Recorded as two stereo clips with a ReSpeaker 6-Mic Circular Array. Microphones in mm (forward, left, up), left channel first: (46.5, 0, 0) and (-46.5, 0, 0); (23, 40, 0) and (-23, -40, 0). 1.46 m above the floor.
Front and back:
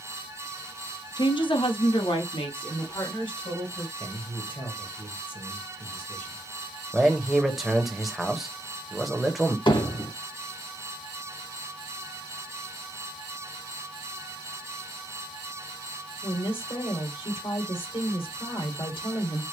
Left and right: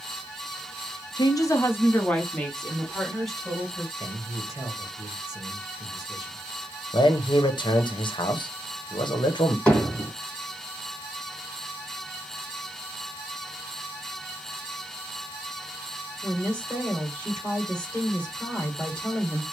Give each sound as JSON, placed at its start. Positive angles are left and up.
{"t": 1.2, "sound": "a woman speaking", "azimuth_deg": 30, "distance_m": 0.6}
{"t": 4.0, "sound": "a man speaking", "azimuth_deg": -35, "distance_m": 1.5}
{"t": 6.9, "sound": "a man speaking", "azimuth_deg": 90, "distance_m": 0.9}
{"t": 9.7, "sound": "hammering", "azimuth_deg": -15, "distance_m": 3.0}
{"t": 16.2, "sound": "a woman speaking", "azimuth_deg": -20, "distance_m": 2.5}